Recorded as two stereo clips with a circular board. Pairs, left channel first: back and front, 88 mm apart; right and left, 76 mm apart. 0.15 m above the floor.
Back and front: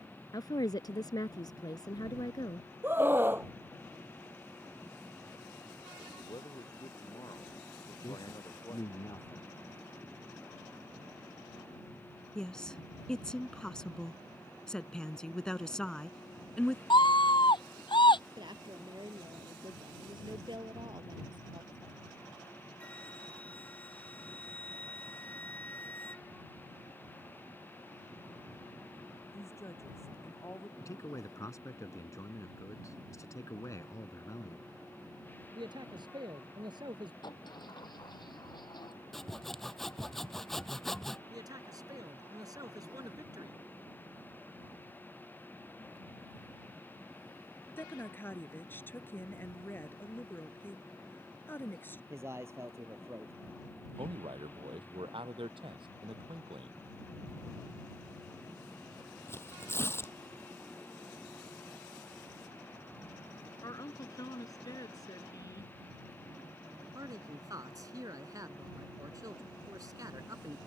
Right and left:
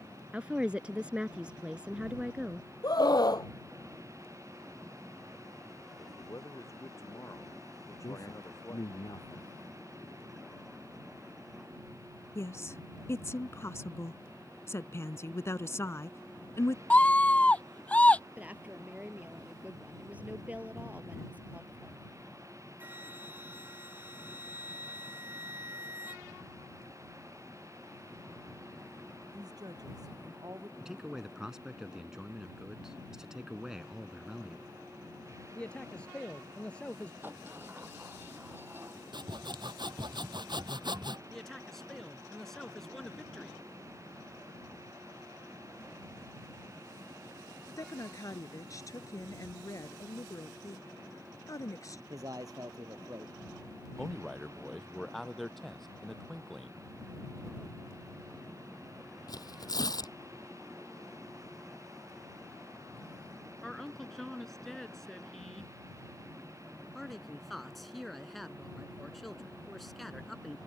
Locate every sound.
0.3 s a woman speaking: 165° left
2.8 s a scream: 65° right
6.0 s a man speaking: 140° right
8.0 s a man speaking: 125° right
12.3 s a woman speaking: 105° right
16.9 s a scream: 160° right
18.4 s a woman speaking: 20° left
22.8 s a flute: 120° left
29.3 s a woman speaking: 125° left
30.8 s a man speaking: 170° left
35.5 s a man speaking: 15° right
37.2 s a sliding door: 150° left
39.1 s sawing: 95° left
41.3 s a man speaking: 5° right
47.8 s a woman speaking: 120° right
52.1 s a man speaking: 60° left
54.0 s a man speaking: straight ahead
59.3 s tearing paper: 120° right
63.6 s a woman speaking: 175° right
67.0 s a man speaking: straight ahead